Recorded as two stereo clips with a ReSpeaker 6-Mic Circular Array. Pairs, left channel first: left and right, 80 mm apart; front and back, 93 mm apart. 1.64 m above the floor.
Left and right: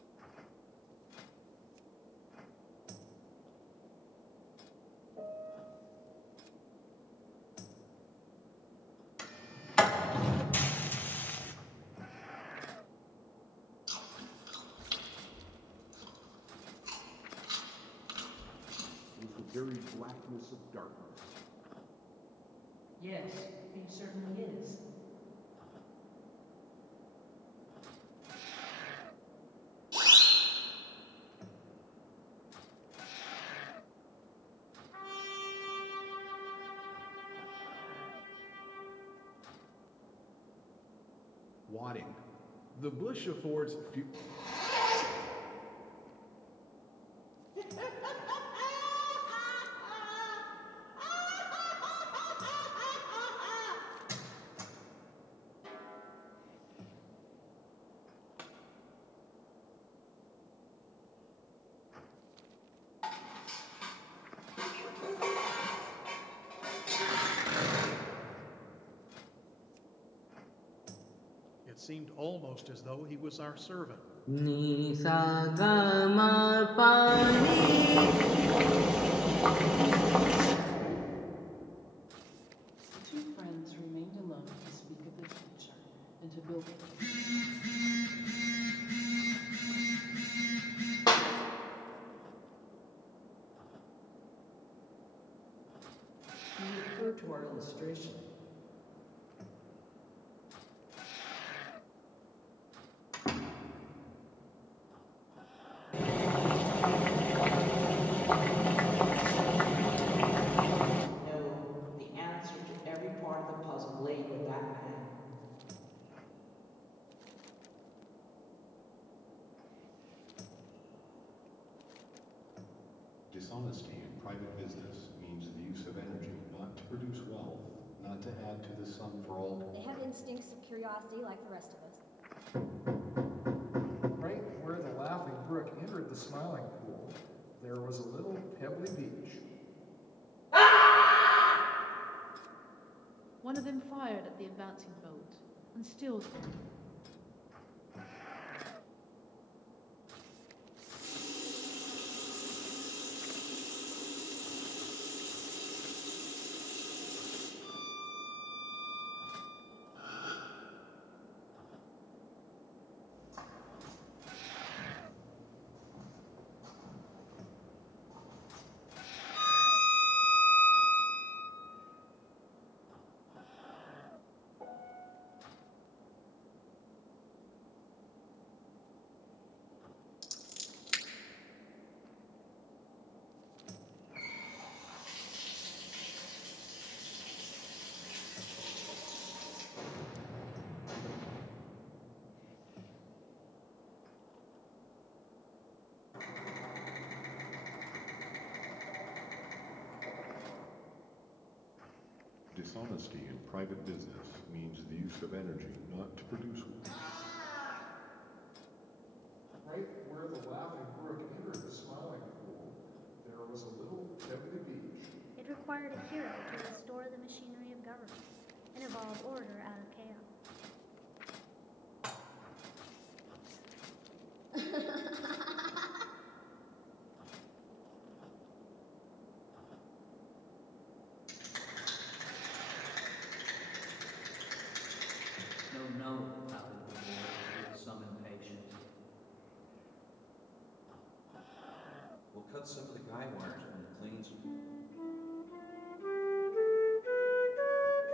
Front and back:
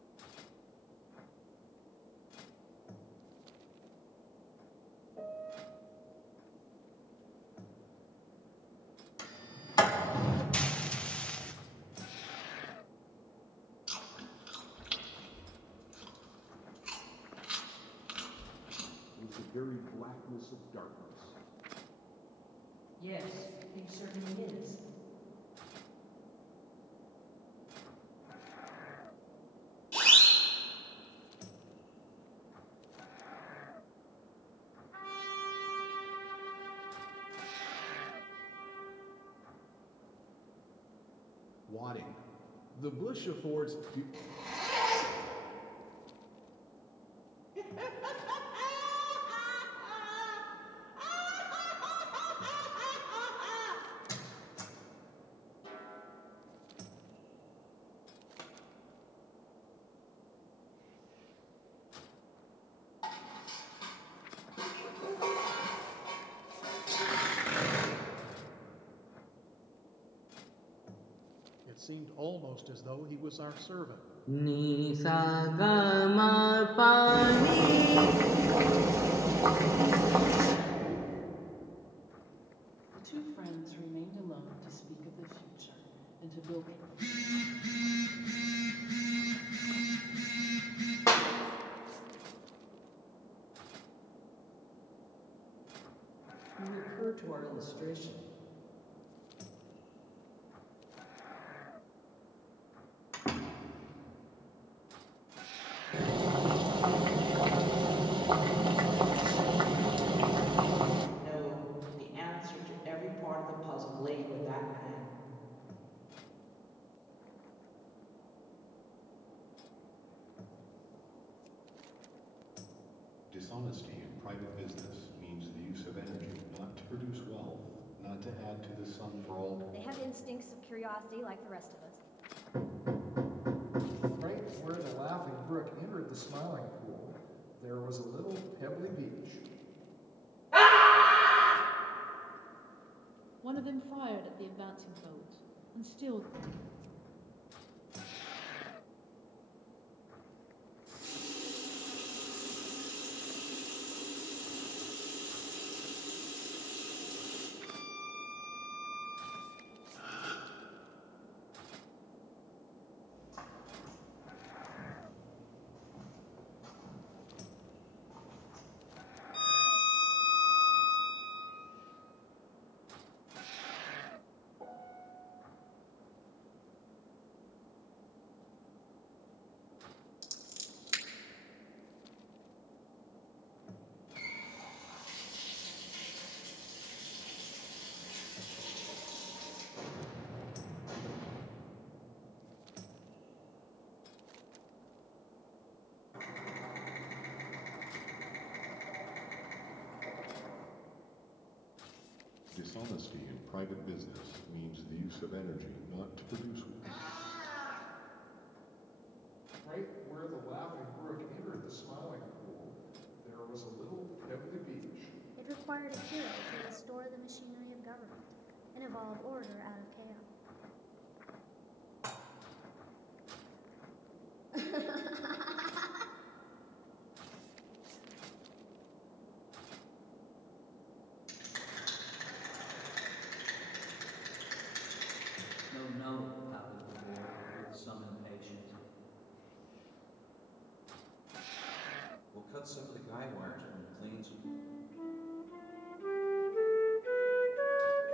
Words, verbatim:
Very blackness of darkness. Yes, it certainly is. Wadding. The bush affords... It seemed almost as though he was our servant. The two friends remained alone to speak of the future and to build. You refer to our illustration. Every part of the puzzle lay with that man. Dishonesty in private business means the use of energy not to produce wealth, not to add to the sum for all. They have instincts of curiosity like the rest of us. Right where the Laughing Brook entered the Smiling Pool, there was a little pebbly beach. One of them fired at the advancing boat, and still... Dishonesty in private business means the use of energy not to produce... Right where the Laughing Brook entered the Smiling Pool, there was a little pebbly beach. It required a hero to restore the machinery of government and evolve order out of chaos. No, no, pouted the boy with some impatience. We'll cut some of the guy wires from the cleans.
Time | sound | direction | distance
5.2 | a piano | 95° right | 0.5 m
9.2 | a sliding door | 15° left | 1.4 m
10.5 | frying | 65° left | 0.5 m
13.9 | chewing | 100° right | 1.9 m
19.2 | a man speaking | 30° right | 0.7 m
23.0 | a woman speaking | 20° right | 5.5 m
29.9 | a siren | 70° right | 5 m
34.9 | a trumpet | 55° left | 5.5 m
41.7 | a man speaking | 20° left | 0.6 m
44.1 | a zipper | 90° left | 4.5 m
47.5 | laughter | 95° left | 4 m
54.1 | a squeak | 45° right | 2.5 m
55.6 | a snare drum | 10° right | 5 m
58.4 | a pop | 30° right | 1.6 m
63.0 | dishes clattering | 15° left | 1.3 m
66.9 | tearing paper | 70° right | 1.9 m
71.7 | a man speaking | straight behind | 0.6 m
74.3 | singing | 50° left | 0.7 m
77.1 | boiling | 165° right | 1.1 m
80.7 | breathing | 110° left | 3 m
82.9 | a woman speaking | 55° left | 1.6 m
86.9 | a phone buzzing | 40° left | 4.5 m
91.1 | a clap | 55° left | 1.4 m
96.6 | a man speaking | 45° left | 2.0 m
103.1 | a door slam | 60° left | 1.5 m
105.9 | boiling | 160° left | 0.7 m
111.2 | a woman speaking | 75° left | 5 m
123.3 | a man speaking | 100° left | 3 m
129.7 | a woman speaking | 75° right | 0.8 m
132.5 | hammering | 135° right | 0.9 m
134.2 | a man speaking | 140° left | 3 m
140.5 | a scream | 80° left | 3 m
143.4 | a woman speaking | 170° right | 0.8 m
146.3 | an explosion | 120° left | 1.3 m
150.9 | a running tap | 35° right | 5.5 m
157.6 | a violin | 80° right | 1.0 m
159.9 | a gasp | 75° right | 3 m
163.1 | footsteps | 40° right | 4 m
169.3 | a violin | 20° left | 0.6 m
174.6 | a piano | 145° right | 1.1 m
180.2 | scissors | 160° left | 1.4 m
184.1 | a running tap | 15° right | 4.5 m
189.8 | an explosion | 45° left | 6 m
196.1 | typing on a keyboard | 60° left | 3.5 m
202.5 | a man speaking | 30° right | 1.2 m
206.8 | a cat meowing | 80° left | 3 m
209.6 | a man speaking | 45° right | 5.5 m
215.4 | a woman speaking | 150° right | 0.6 m
222.0 | dishes clattering | 160° right | 0.9 m
224.5 | laughter | 125° right | 0.9 m
231.3 | a finger snap | 50° left | 5.5 m
235.7 | a man speaking | 20° left | 2 m
242.3 | a man speaking | 50° left | 2.5 m
244.4 | a flute | 60° left | 0.6 m